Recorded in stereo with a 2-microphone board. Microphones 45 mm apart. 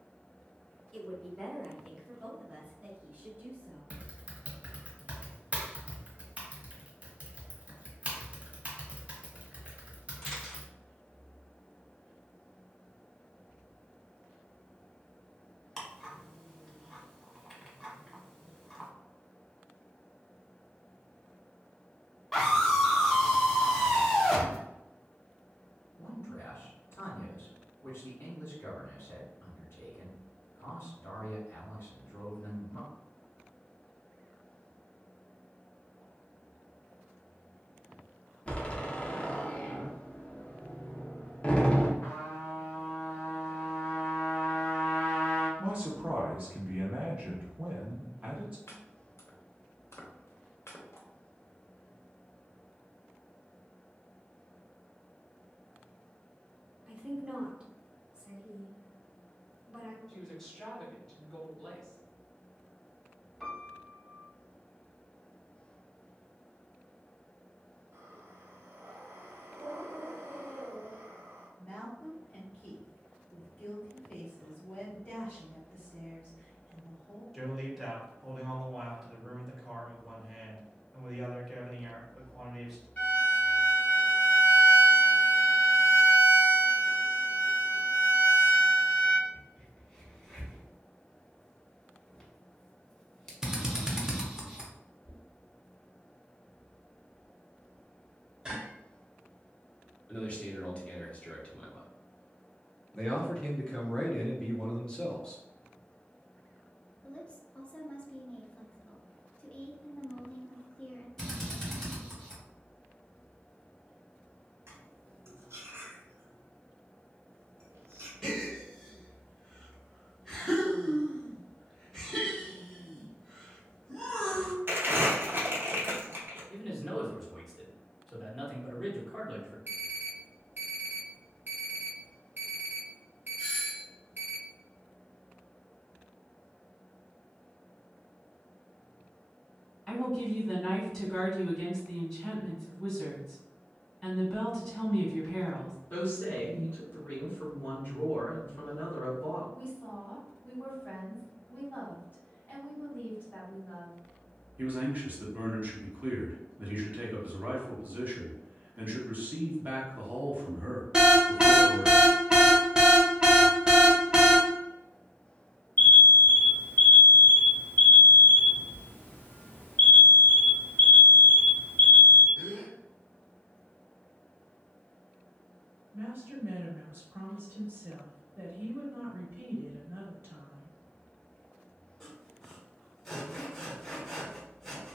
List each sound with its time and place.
0.9 s a woman speaking: 10° left (ahead or behind), 1.2 m; by 3.9 s 35° right (ahead or behind), 1.3 m
3.9 s typing on a keyboard: 30° right (ahead or behind), 1.0 m
10.2 s a camera shutter: 15° left (ahead or behind), 1.8 m
15.8 s ticking: centre (ahead or behind), 1.3 m
22.3 s a scream: 5° left (ahead or behind), 1.1 m
26.0 s a man speaking: 60° left (ahead or behind), 1.3 m
38.5 s a door slam: 25° left (ahead or behind), 0.6 m
42.0 s a trumpet: 60° left (ahead or behind), 1.5 m
45.6 s a man speaking: 25° right (ahead or behind), 0.7 m
48.7 s chopping: 75° left (ahead or behind), 0.7 m
56.9 s a woman speaking: 25° right (ahead or behind), 1.1 m
60.1 s a woman speaking: 10° left (ahead or behind), 1.7 m
63.4 s a piano: 5° left (ahead or behind), 0.9 m
67.9 s breathing: 80° right, 1.0 m
71.6 s a woman speaking: 40° left (ahead or behind), 1.2 m
77.3 s a man speaking: centre (ahead or behind), 1.2 m
83.0 s a violin: 35° left (ahead or behind), 0.9 m
89.3 s a crack: 10° left (ahead or behind), 1.0 m
93.4 s a drill: 10° right (ahead or behind), 0.7 m
95.0 s knocking: 15° right (ahead or behind), 1.0 m
100.1 s a man speaking: 30° left (ahead or behind), 0.9 m
102.9 s a man speaking: 20° left (ahead or behind), 0.7 m
107.0 s a woman speaking: 25° left (ahead or behind), 0.6 m
111.2 s a drill: 10° left (ahead or behind), 1.8 m
114.7 s cutlery clinking: 75° right (ahead or behind), 1.3 m
118.2 s a gasp: 5° left (ahead or behind), 1.2 m
124.7 s crumpling: 50° right (ahead or behind), 0.8 m
126.5 s a man speaking: centre (ahead or behind), 1.2 m
129.7 s an alarm: 50° right (ahead or behind), 1.7 m
133.4 s a doorbell: 15° left (ahead or behind), 1.6 m
139.9 s a woman speaking: 15° left (ahead or behind), 1.9 m
145.9 s a woman speaking: 50° left (ahead or behind), 1.6 m
149.5 s a woman speaking: 40° left (ahead or behind), 1.7 m
154.6 s a man speaking: 35° right (ahead or behind), 0.9 m
160.9 s an alarm: 15° right (ahead or behind), 0.6 m
165.8 s an alarm: 45° left (ahead or behind), 0.6 m
172.3 s a gasp: 25° left (ahead or behind), 1.3 m
175.9 s a woman speaking: 50° right (ahead or behind), 1.1 m
182.0 s sawing: 5° left (ahead or behind), 1.7 m